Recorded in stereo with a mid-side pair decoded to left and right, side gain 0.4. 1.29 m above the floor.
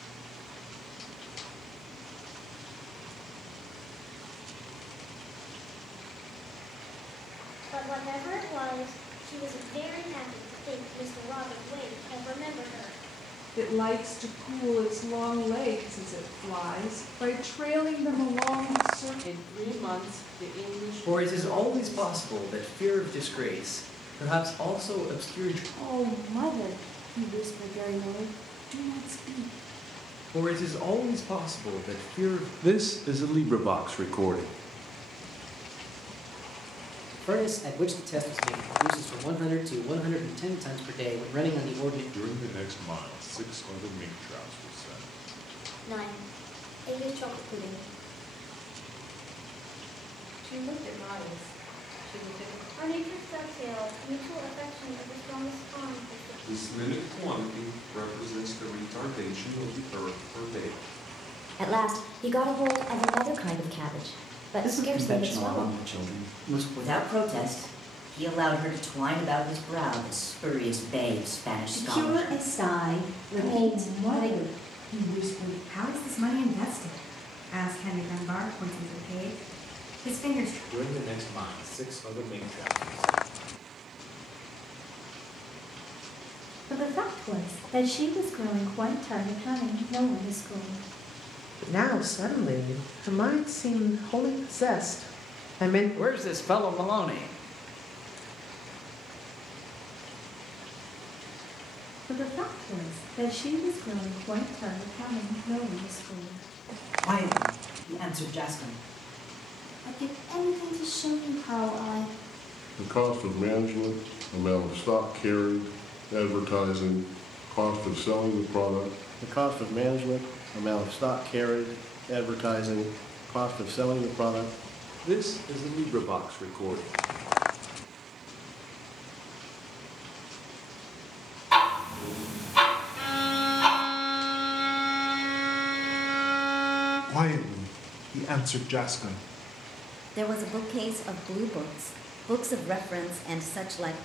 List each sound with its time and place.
7.7 s a woman speaking: 15° left, 1.6 m
13.6 s a woman speaking: 35° left, 0.7 m
19.2 s a woman speaking: 5° left, 1.0 m
21.1 s a man speaking: 40° left, 0.9 m
25.7 s a woman speaking: 50° right, 0.6 m
30.3 s a man speaking: 35° left, 0.5 m
32.6 s a man speaking: 25° right, 0.6 m
37.1 s a man speaking: 5° right, 0.9 m
42.1 s a man speaking: 15° right, 0.7 m
45.9 s a woman speaking: 60° left, 0.9 m
50.4 s a woman speaking: 20° left, 1.7 m
52.8 s a woman speaking: 45° right, 0.8 m
56.4 s a man speaking: 25° left, 1.6 m
61.6 s a woman speaking: 20° right, 0.9 m
64.6 s a man speaking: 55° right, 0.6 m
66.8 s a man speaking: straight ahead, 1.3 m
71.7 s a woman speaking: straight ahead, 1.0 m
73.3 s a woman speaking: 40° left, 1.2 m
75.7 s a woman speaking: 5° left, 1.8 m
80.7 s a man speaking: 15° left, 1.5 m
86.7 s a woman speaking: 10° left, 1.2 m
91.6 s a woman speaking: 55° left, 0.7 m
96.0 s a man speaking: 50° left, 0.5 m
102.1 s a woman speaking: 35° left, 1.3 m
107.0 s a man speaking: 30° left, 1.5 m
109.8 s a woman speaking: 65° left, 1.3 m
112.8 s a man speaking: 65° left, 0.6 m
119.2 s a man speaking: 20° right, 0.6 m
125.0 s a man speaking: 40° right, 0.7 m
131.5 s ticking: 5° left, 1.7 m
133.0 s a violin: 15° left, 1.7 m
137.1 s a man speaking: 55° left, 0.5 m
140.2 s a woman speaking: 20° right, 0.5 m